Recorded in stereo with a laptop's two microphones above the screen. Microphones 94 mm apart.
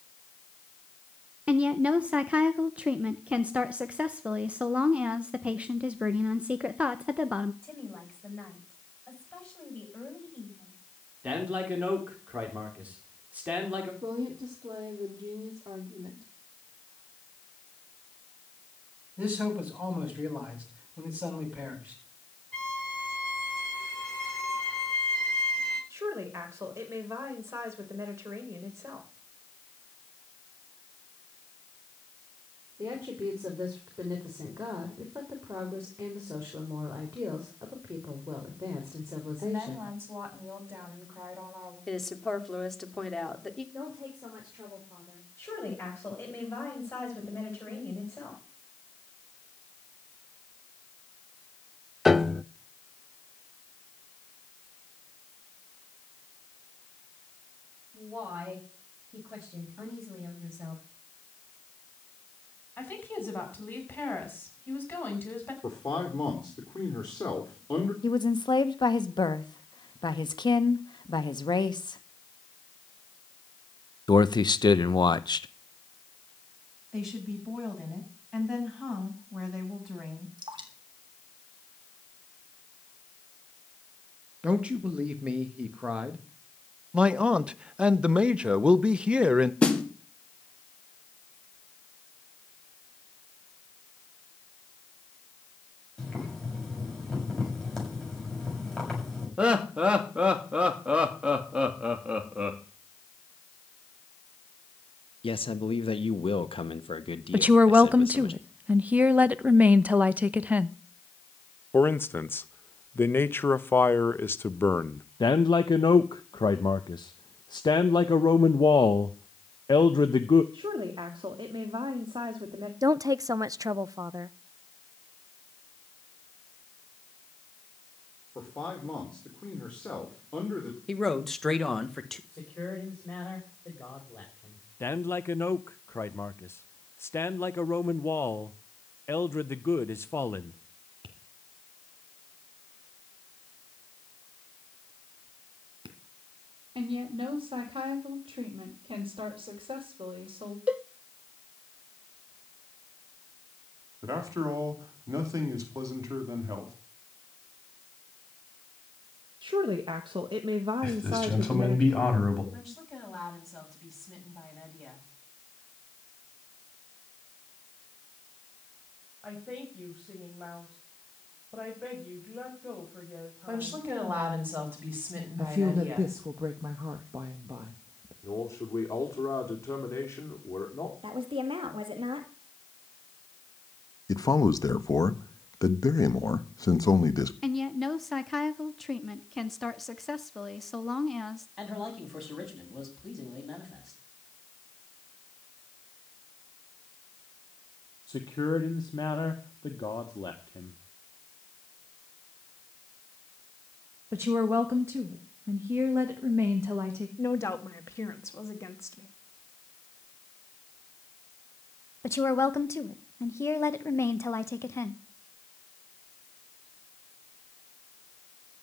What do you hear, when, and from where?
1.5 s a woman speaking: 15° right (ahead or behind), 0.7 m
7.6 s a woman speaking: 15° left (ahead or behind), 8 m
11.2 s a man speaking: 15° right (ahead or behind), 3.5 m
14.0 s a woman speaking: 40° right (ahead or behind), 2 m
19.2 s a man speaking: 15° right (ahead or behind), 8.5 m
22.5 s a violin: 10° left (ahead or behind), 6.5 m
25.9 s a woman speaking: 30° right (ahead or behind), 4 m
32.8 s a woman speaking: 30° right (ahead or behind), 3.5 m
39.4 s a woman speaking: 20° right (ahead or behind), 7 m
41.9 s a woman speaking: 5° left (ahead or behind), 2.5 m
43.7 s a woman speaking: 15° right (ahead or behind), 4.5 m
45.4 s a woman speaking: 20° left (ahead or behind), 3.5 m
52.0 s a piano: 5° right (ahead or behind), 0.5 m
57.9 s a woman speaking: 15° right (ahead or behind), 7 m
62.8 s a woman speaking: 20° left (ahead or behind), 6.5 m
65.6 s a man speaking: 30° left (ahead or behind), 3 m
68.0 s a woman speaking: 50° left (ahead or behind), 1.4 m
74.1 s a man speaking: 50° left (ahead or behind), 0.8 m
76.9 s a woman speaking: 5° right (ahead or behind), 8 m
80.4 s dripping: 55° right (ahead or behind), 3 m
84.4 s a man speaking: 10° right (ahead or behind), 1.5 m
86.9 s a man speaking: 10° right (ahead or behind), 0.8 m
89.6 s a snare drum: 15° left (ahead or behind), 2.5 m
96.0 s boiling: 5° left (ahead or behind), 7 m
99.4 s laughter: 10° right (ahead or behind), 2 m
105.2 s a man speaking: 75° left (ahead or behind), 1.1 m
107.3 s a woman speaking: 15° right (ahead or behind), 0.9 m
111.7 s a man speaking: 20° left (ahead or behind), 0.5 m
115.2 s a man speaking: 50° left (ahead or behind), 0.6 m
120.5 s a woman speaking: 55° right (ahead or behind), 1.6 m
122.8 s a woman speaking: 40° right (ahead or behind), 0.5 m
128.3 s a man speaking: 10° left (ahead or behind), 4 m
130.9 s a man speaking: 5° left (ahead or behind), 1.1 m
132.3 s a man speaking: 15° left (ahead or behind), 4.5 m
134.8 s a man speaking: 25° left (ahead or behind), 0.8 m
141.0 s tapping: 65° right (ahead or behind), 2 m
146.8 s a woman speaking: 65° right (ahead or behind), 3 m
150.7 s a cowbell: 15° right (ahead or behind), 0.7 m
154.0 s a man speaking: 40° right (ahead or behind), 2.5 m
159.4 s a woman speaking: 60° right (ahead or behind), 1.2 m
160.8 s a man speaking: 10° left (ahead or behind), 6 m
162.5 s a woman speaking: centre (ahead or behind), 8 m
169.2 s a woman speaking: 5° right (ahead or behind), 5 m
173.5 s a woman speaking: 20° right (ahead or behind), 4.5 m
175.4 s a woman speaking: 30° right (ahead or behind), 1.4 m
178.2 s a man speaking: 30° left (ahead or behind), 3 m
181.0 s a woman speaking: 65° right (ahead or behind), 1.7 m
184.1 s a man speaking: 40° left (ahead or behind), 1.1 m
187.4 s a woman speaking: centre (ahead or behind), 1.5 m
191.6 s a man speaking: centre (ahead or behind), 8 m
198.1 s a man speaking: 45° left (ahead or behind), 1.5 m
204.1 s a woman speaking: 30° right (ahead or behind), 1.4 m
207.2 s a woman speaking: 30° left (ahead or behind), 1.4 m
212.0 s a woman speaking: 30° left (ahead or behind), 1.0 m